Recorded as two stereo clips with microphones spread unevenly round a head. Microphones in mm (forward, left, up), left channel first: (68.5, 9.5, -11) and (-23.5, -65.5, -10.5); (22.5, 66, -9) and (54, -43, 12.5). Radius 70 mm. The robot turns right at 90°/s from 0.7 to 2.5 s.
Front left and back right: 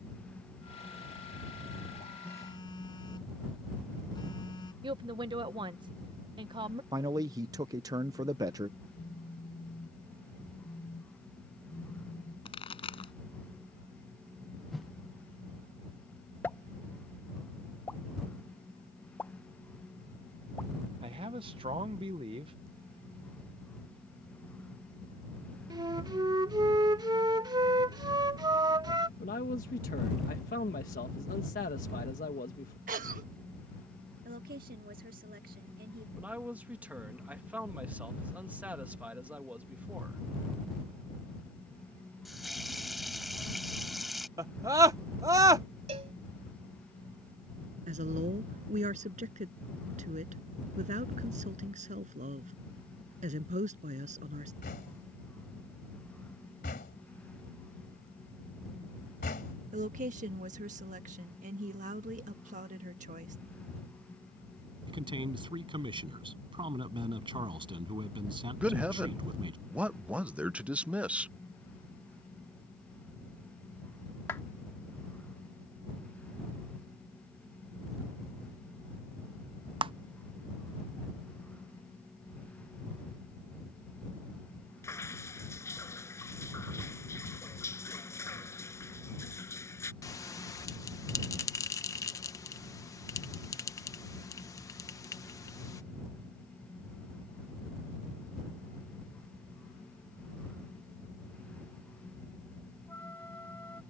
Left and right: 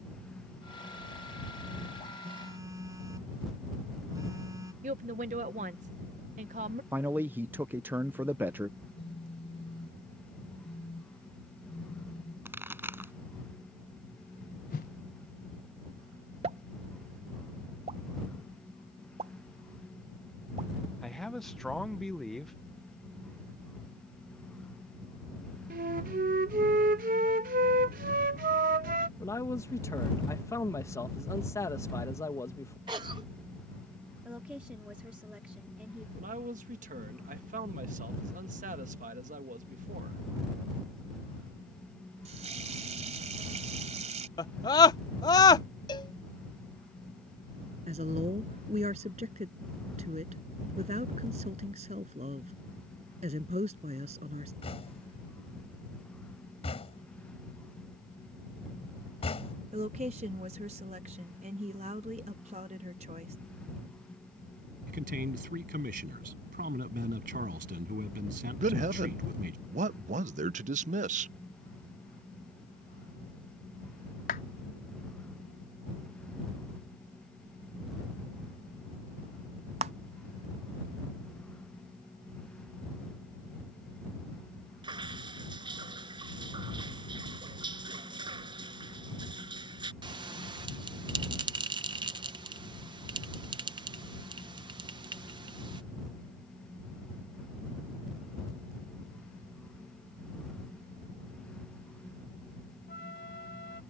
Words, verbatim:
He opened the window at once and called... Finally, he took a turn for the better. I have a strong belief when I was returned, I found myself as unsatisfied as I was before. The location was her selection, and he... When I was returned, I found myself as unsatisfied as I was before. Ah! Ah! As a law, we are subjected to it without consulting self-love, as imposed by us on our... The location was her selection, and he loudly applauded her choice. It contained three commissioners, prominent men of Charleston who had been sent Good to heaven. treat with Major... What was there to dismiss?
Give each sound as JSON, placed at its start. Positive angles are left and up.
{"t": 2.2, "sound": "a phone buzzing", "azimuth_deg": -40}
{"t": 4.8, "sound": "a woman speaking", "azimuth_deg": -100}
{"t": 6.9, "sound": "a man speaking", "azimuth_deg": -155}
{"t": 8.8, "sound": "a phone buzzing", "azimuth_deg": 65}
{"t": 12.4, "sound": "a pop", "azimuth_deg": -5}
{"t": 14.7, "sound": "a whoosh", "azimuth_deg": 130}
{"t": 16.4, "sound": "a pop", "azimuth_deg": -35}
{"t": 21.0, "sound": "a man speaking", "azimuth_deg": -175}
{"t": 25.7, "sound": "a flute", "azimuth_deg": -85}
{"t": 29.2, "sound": "a man speaking", "azimuth_deg": 45}
{"t": 32.9, "sound": "a cough", "azimuth_deg": -140}
{"t": 34.2, "sound": "a woman speaking", "azimuth_deg": -155}
{"t": 36.1, "sound": "a man speaking", "azimuth_deg": -65}
{"t": 42.2, "sound": "a running tap", "azimuth_deg": -50}
{"t": 44.4, "sound": "a scream", "azimuth_deg": 155}
{"t": 45.9, "sound": "a cowbell", "azimuth_deg": 170}
{"t": 47.9, "sound": "a woman speaking", "azimuth_deg": -120}
{"t": 54.6, "sound": "knocking", "azimuth_deg": 65}
{"t": 59.7, "sound": "a woman speaking", "azimuth_deg": -125}
{"t": 64.9, "sound": "a man speaking", "azimuth_deg": -95}
{"t": 68.6, "sound": "a man speaking", "azimuth_deg": -60}
{"t": 74.3, "sound": "a clap", "azimuth_deg": 110}
{"t": 79.8, "sound": "a clap", "azimuth_deg": -100}
{"t": 84.8, "sound": "dripping", "azimuth_deg": -30}
{"t": 90.0, "sound": "a bell", "azimuth_deg": -25}
{"t": 102.9, "sound": "a flute", "azimuth_deg": 115}